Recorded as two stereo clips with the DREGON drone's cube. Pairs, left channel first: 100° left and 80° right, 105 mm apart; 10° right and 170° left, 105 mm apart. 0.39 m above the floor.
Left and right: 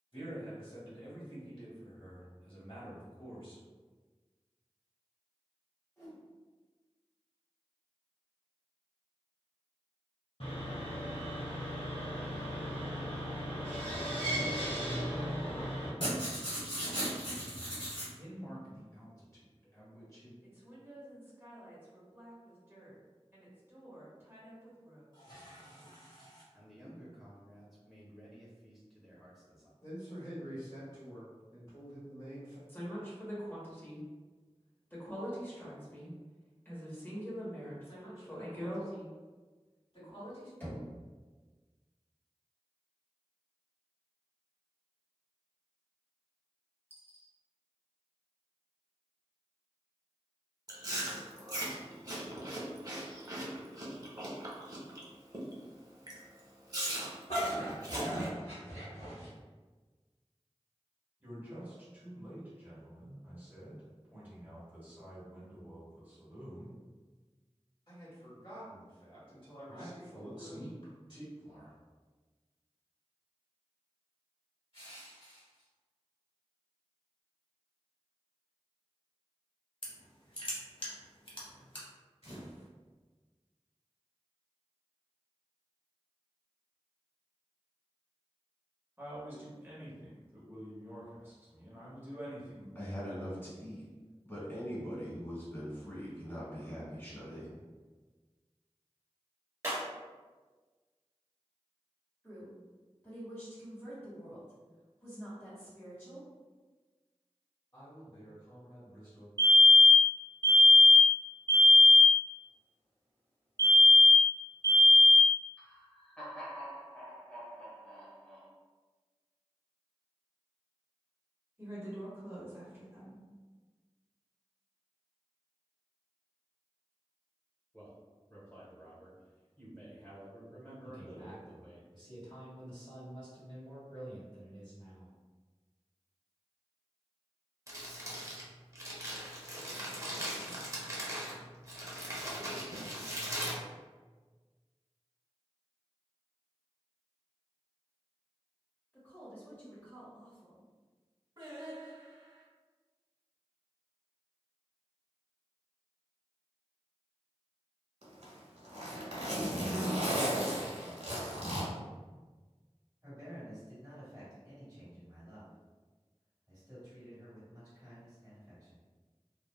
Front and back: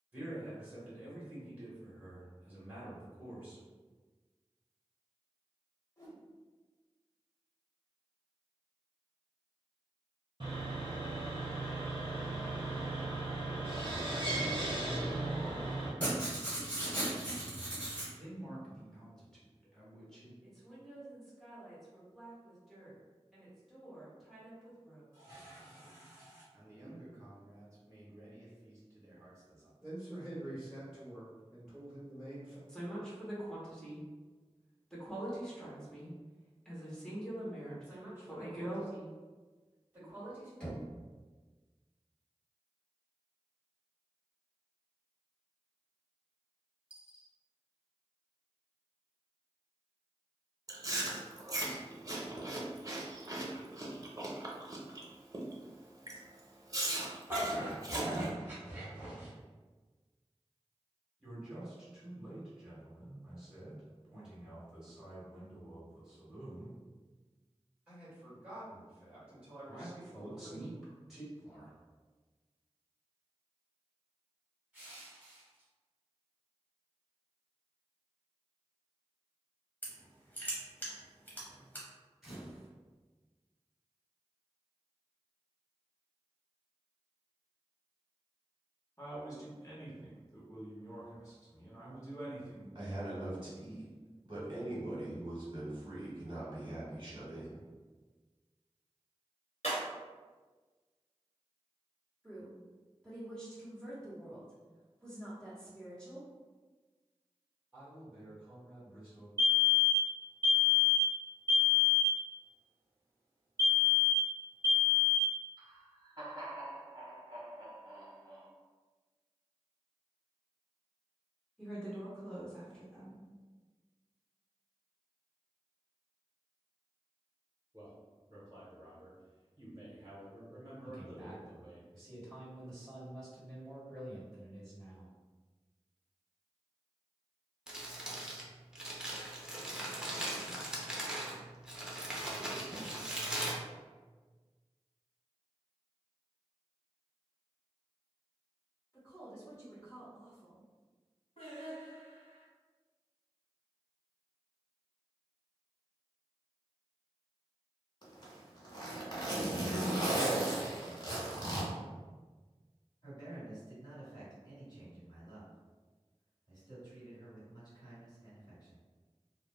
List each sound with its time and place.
0.1 s a man speaking: 100° left, 1.2 m
6.0 s a whoosh: 45° left, 1.2 m
10.4 s sawing: 125° left, 1.7 m
16.0 s writing: 65° left, 1.4 m
18.1 s a man speaking: 70° left, 1.0 m
20.4 s a woman speaking: 100° right, 1.2 m
25.1 s a toilet flushing: 120° left, 1.9 m
26.5 s a man speaking: 165° right, 0.8 m
29.8 s a man speaking: 85° left, 1.7 m
32.7 s a woman speaking: 65° left, 0.8 m
37.8 s a woman speaking: 100° left, 1.8 m
40.6 s knocking: 60° left, 1.2 m
46.9 s a dropped coin: 160° left, 0.5 m
50.7 s chewing: 130° right, 0.5 m
57.3 s a dog barking: 100° left, 1.4 m
61.2 s a man speaking: 115° right, 1.2 m
67.9 s a man speaking: 95° left, 1.6 m
69.7 s a man speaking: 80° left, 2.0 m
74.7 s crushing: 95° left, 1.7 m
79.8 s crushing: 60° left, 0.7 m
82.2 s a camera shutter: 80° left, 2.0 m
89.0 s a man speaking: 30° right, 1.0 m
92.8 s a man speaking: 155° left, 1.2 m
99.6 s breaking glass: 15° right, 1.2 m
102.2 s a woman speaking: 60° left, 1.4 m
107.7 s a man speaking: 95° left, 1.3 m
109.4 s a fire alarm: 125° left, 2.0 m
115.6 s laughter: 175° left, 0.9 m
121.6 s a woman speaking: 80° right, 1.0 m
127.7 s a man speaking: 145° left, 0.9 m
130.8 s a man speaking: 75° left, 1.8 m
137.7 s crumpling: 110° right, 0.6 m
142.7 s a snare drum: 120° left, 1.1 m
148.9 s a woman speaking: 35° left, 0.9 m
151.4 s singing: 35° right, 1.3 m
158.0 s a zipper: 60° right, 0.9 m
163.0 s a man speaking: 30° right, 1.7 m